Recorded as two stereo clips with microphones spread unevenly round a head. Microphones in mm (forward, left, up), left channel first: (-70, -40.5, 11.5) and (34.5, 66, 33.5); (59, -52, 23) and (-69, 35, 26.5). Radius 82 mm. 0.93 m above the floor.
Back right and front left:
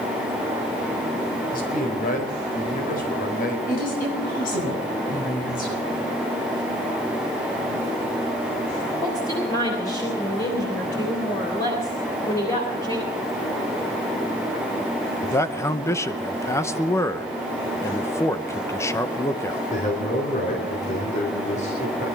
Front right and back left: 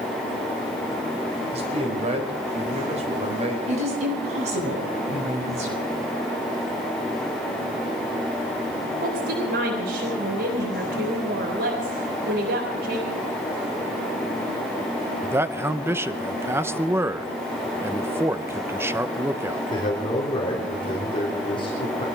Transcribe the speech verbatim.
It's clean, right? Mm-hmm. It is impossible. Mm-hmm. What's to deny he showed him in here too, more or less, when he got the key? That Hound Bishop had passed the word, and the fort kept a sharp lookout. They held it over, right?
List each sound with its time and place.
1.5 s a man speaking: 165° right, 4.5 m
3.7 s a woman speaking: 165° right, 9.5 m
9.0 s a woman speaking: 160° left, 3.5 m
15.2 s a man speaking: 155° right, 0.8 m
19.7 s a man speaking: 90° right, 3.5 m